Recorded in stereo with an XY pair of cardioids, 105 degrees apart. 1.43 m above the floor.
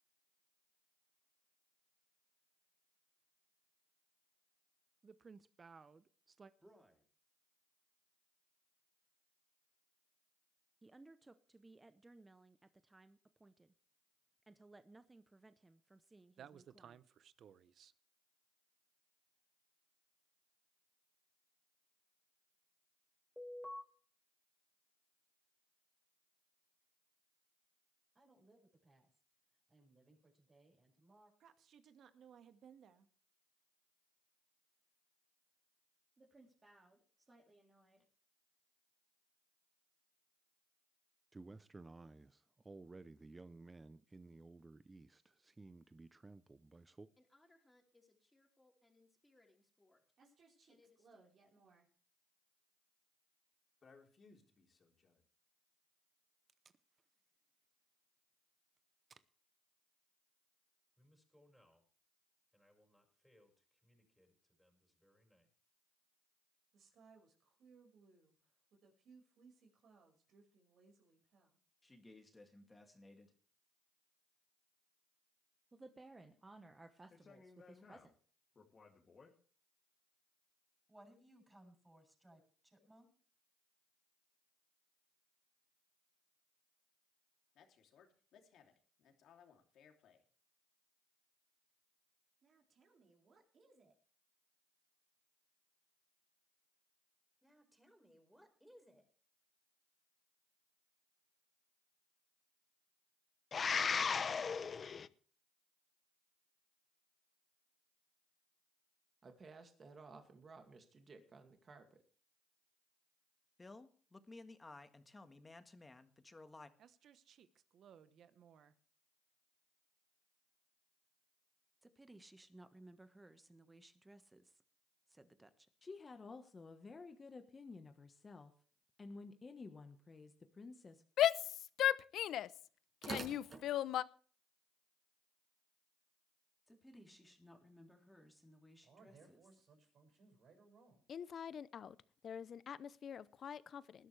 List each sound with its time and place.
5.0 s a woman speaking: 30° right, 0.7 m
6.6 s a man speaking: 5° right, 3.5 m
10.8 s a woman speaking: 15° right, 0.8 m
16.4 s a man speaking: 60° right, 0.7 m
23.4 s an alarm: 5° left, 4.5 m
28.1 s a woman speaking: 25° right, 5.5 m
31.4 s a woman speaking: 60° right, 1.7 m
36.2 s a woman speaking: 25° right, 3.5 m
41.3 s a man speaking: 20° right, 0.6 m
47.2 s a woman speaking: 10° left, 4 m
50.2 s a woman speaking: 50° right, 4 m
53.8 s a man speaking: 40° left, 4 m
56.5 s tape being pulled: 35° right, 0.8 m
61.0 s a man speaking: straight ahead, 5.5 m
66.7 s a woman speaking: 60° right, 5.5 m
71.8 s a man speaking: 15° left, 2.5 m
75.7 s a woman speaking: 20° right, 1.3 m
77.1 s a man speaking: 30° left, 2.5 m
80.9 s a woman speaking: 10° right, 7 m
87.5 s a man speaking: 65° left, 3 m
92.4 s a woman speaking: 45° right, 3.5 m
97.4 s a woman speaking: 5° right, 4.5 m
103.5 s a scream: 35° left, 0.8 m
109.2 s a woman speaking: 35° right, 2.5 m
113.6 s a man speaking: 20° left, 1.5 m
116.8 s a woman speaking: 60° right, 1.1 m
121.8 s a woman speaking: 15° right, 1.4 m
125.8 s a woman speaking: 25° left, 1.3 m
131.2 s a shout: 70° left, 0.7 m
133.0 s tearing paper: 40° right, 5.5 m
136.7 s a woman speaking: 5° left, 3.5 m
138.8 s a man speaking: 55° right, 6.5 m
141.1 s a woman speaking: 50° left, 0.7 m